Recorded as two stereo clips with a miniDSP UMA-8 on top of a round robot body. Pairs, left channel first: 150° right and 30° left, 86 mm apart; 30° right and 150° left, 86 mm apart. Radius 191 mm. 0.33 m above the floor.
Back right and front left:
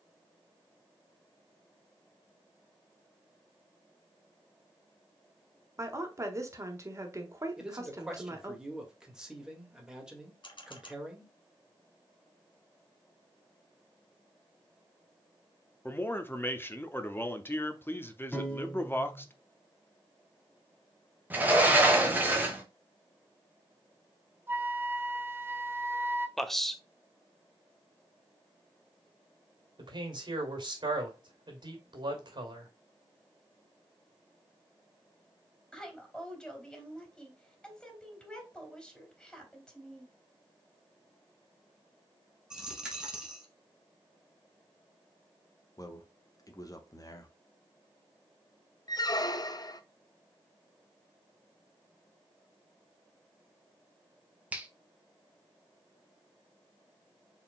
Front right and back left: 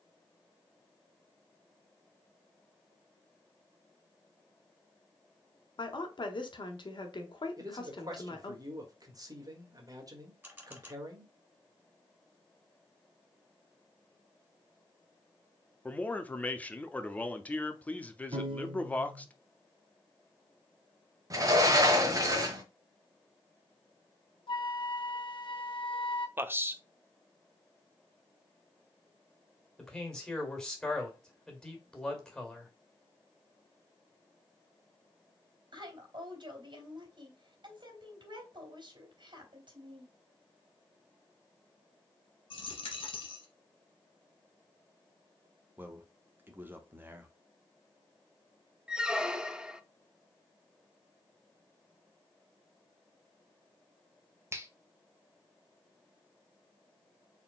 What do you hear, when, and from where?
5.8 s a woman speaking: 20° right, 1.5 m
7.6 s a man speaking: 110° left, 1.8 m
10.4 s a camera shutter: 145° right, 3 m
15.8 s a man speaking: 95° right, 1.0 m
18.3 s a piano: 130° left, 1.3 m
21.3 s a sliding door: 100° left, 1.1 m
24.5 s a flute: 35° right, 0.8 m
26.4 s a man speaking: 125° left, 0.9 m
29.8 s a man speaking: 55° left, 2.5 m
35.7 s a woman speaking: 130° left, 3 m
42.5 s a dropped coin: 50° right, 1.1 m
45.8 s a man speaking: 155° right, 1.2 m
48.9 s a squeak: 130° right, 0.7 m
54.5 s a finger snap: 100° left, 1.2 m